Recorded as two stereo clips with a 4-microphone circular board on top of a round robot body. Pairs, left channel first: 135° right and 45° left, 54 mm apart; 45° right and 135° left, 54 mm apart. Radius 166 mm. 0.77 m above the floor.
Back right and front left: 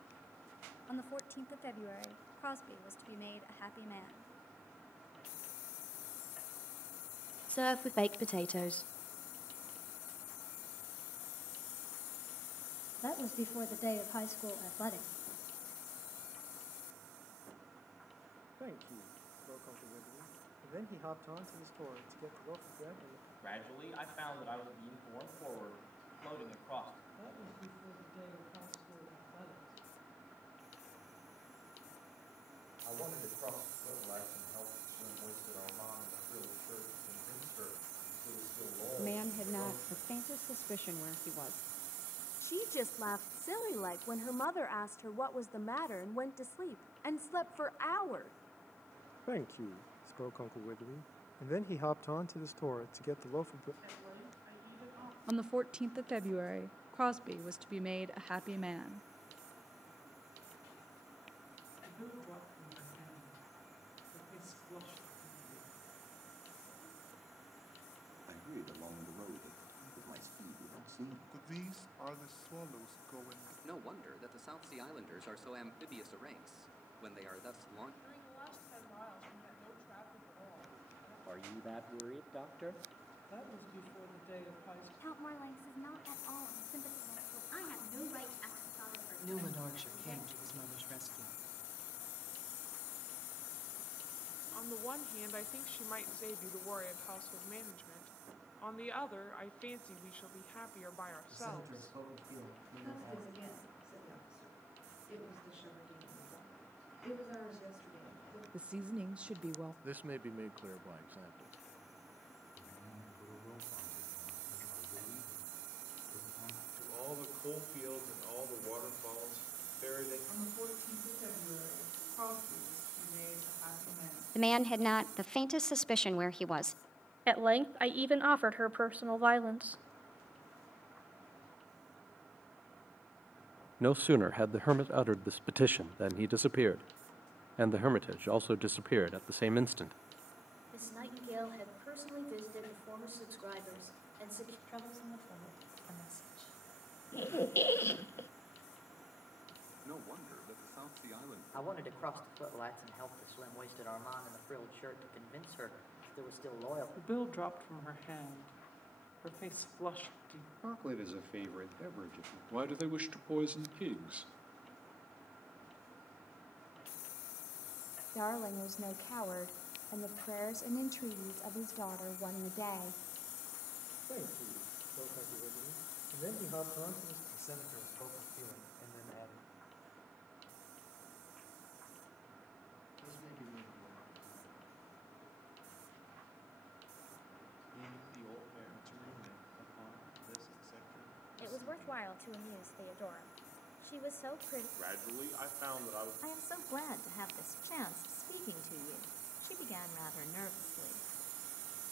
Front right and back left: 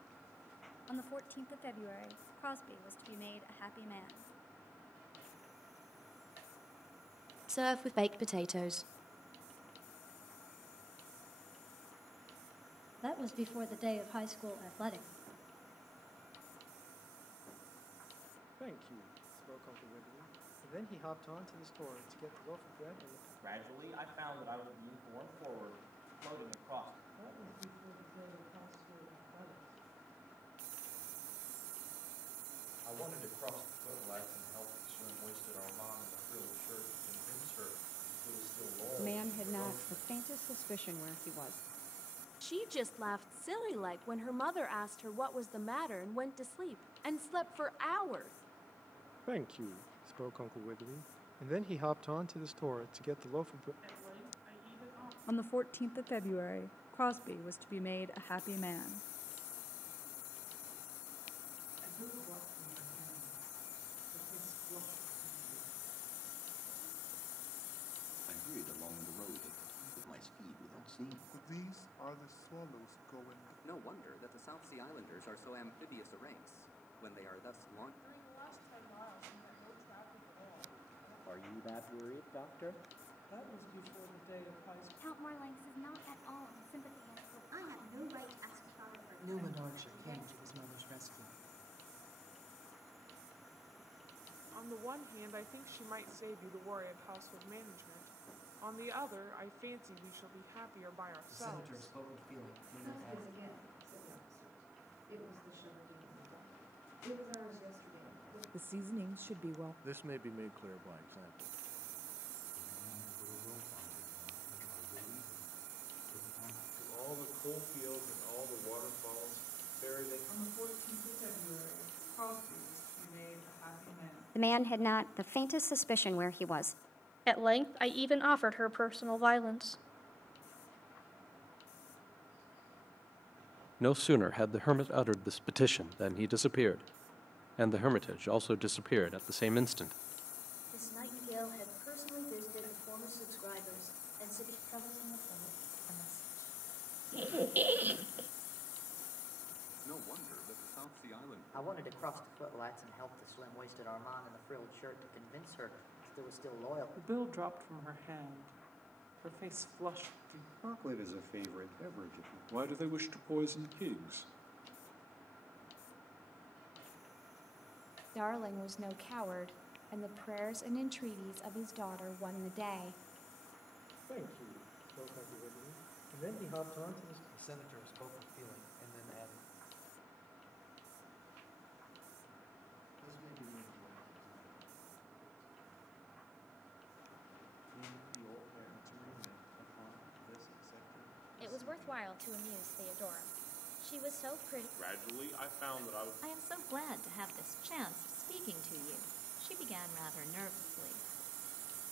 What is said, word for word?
On the fourteenth of February, Crosby was to be made a happy man. Serve with baked potatoes. That was before the day of high school athletics. Thank you, spoke Uncle Wiggily. And then he hopped on to the store to get the loaf of bread and the... Gradually, I found that I was being borne forward, floating across. That was before the day of high school athletics. I wanted to cross the footlights and help the slim-waisted Armand in the frilled shirt and pink shirt. The man had not the faintest suspicion where he was. She just laughed silly-like when her mother asked her what was the matter and went to sleep, and slept for hours. Thank you, spoke Uncle Wiggily, and then he hopped on to the store to get the loaf of bread. On the fourteenth of February, Crosby was to be made a happy man. I hurried along the road with my speed without seeing. But these are the swallows going. No wonder that the South Sea Islanders are so amphibious a race when they are thus launched. During the last ten miles, we had no traffic at all. Are you that worried, Doctor? That was before the day of high school. Count Marlanx is not at all sympathetic. I have no right to ask the father for Newland Archer came to his mother's rescue. On the one hand, I think she might save you the worry of household management. On the other, I fancy we shall be happier by ourselves. The senator's public feeling. Because again, said the officer. It was the sugar game. It was ours yesterday. The seasonings should be well. This may be made clear by example. To all the coal fields and all the waterfalls, buried in. On the fourteenth of February, Crosby was to be made a happy man. The man had not the faintest suspicion where he was. At length, I even offered her personal violence. No sooner had the hermit uttered this petition than he disappeared, and the hermitage also disappeared at the same instant. Miss Nightingale had personally visited the former subscribers and secured troubling the public a message. No wonder that the South Sea Island... I wanted to cross the footlights and help the slim-waisted Armand in the frilled shirt to convince her that was still loyal. The bill dropped from her hand. Her face flushed deep. Chocolate is a favorite beverage. Why do they wish to poison pigs? Darling was no coward, and the prayers and entreaties of his daughter won the day. Thank you, spoke Uncle Wiggily. And then he hopped on to the senator spoke with feeling, and then added. This may be me. The old parents ruminate upon this sector. It was worthwhile to amuse Theodora. She was so pretty. Gradually, I found that I was... I am so glad to have this chance speaking to you. She began rather nervously.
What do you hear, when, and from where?
0.9 s a woman speaking: 95° right, 1.2 m
7.5 s a woman speaking: 155° right, 0.9 m
13.0 s a woman speaking: 150° right, 1.6 m
18.6 s a man speaking: 35° left, 1.4 m
23.4 s a man speaking: 160° left, 6.5 m
27.2 s a woman speaking: 135° left, 4.5 m
32.9 s a man speaking: 45° left, 5.5 m
39.0 s a woman speaking: 95° right, 0.9 m
42.4 s a woman speaking: 130° right, 0.8 m
49.3 s a man speaking: 150° right, 0.6 m
53.8 s a woman speaking: 70° left, 7 m
55.3 s a woman speaking: 25° right, 0.6 m
61.9 s a woman speaking: 140° left, 9 m
68.3 s a man speaking: 30° left, 1.9 m
71.3 s a man speaking: 50° right, 1.2 m
73.6 s a man speaking: 35° right, 1.6 m
78.0 s a woman speaking: 65° right, 6 m
81.3 s a man speaking: 45° right, 1.3 m
83.3 s a woman speaking: 80° right, 5.5 m
85.0 s a woman speaking: 95° right, 2.5 m
87.5 s a woman speaking: 155° left, 10 m
89.2 s a woman speaking: 135° left, 3 m
94.5 s a woman speaking: 160° left, 1.4 m
101.3 s a man speaking: 45° left, 8 m
102.8 s a woman speaking: 120° left, 9 m
108.5 s a woman speaking: 105° left, 0.7 m
109.8 s a man speaking: 95° left, 0.7 m
112.5 s a man speaking: 85° right, 3 m
116.8 s a man speaking: 20° right, 3.5 m
120.3 s a woman speaking: straight ahead, 9.5 m
124.3 s a woman speaking: 60° right, 0.7 m
127.3 s a woman speaking: 35° left, 0.7 m
133.8 s a man speaking: 45° left, 0.5 m
140.7 s a woman speaking: 5° right, 3 m
144.7 s a woman speaking: 60° right, 5 m
147.1 s a squeak: 170° right, 0.8 m
149.8 s a man speaking: 5° left, 1.7 m
151.5 s a man speaking: 80° right, 3 m
157.0 s a woman speaking: 170° left, 2.0 m
160.6 s a man speaking: 110° left, 1.8 m
162.5 s a man speaking: 105° left, 1.5 m
168.2 s a woman speaking: 135° right, 1.4 m
174.1 s a man speaking: 105° right, 4 m
177.3 s a man speaking: 105° right, 3.5 m
183.0 s a man speaking: 115° left, 7 m
187.7 s a man speaking: 60° right, 5 m
191.4 s a woman speaking: 130° right, 1.2 m
194.8 s a man speaking: 25° left, 2 m
196.2 s a woman speaking: 150° right, 1.4 m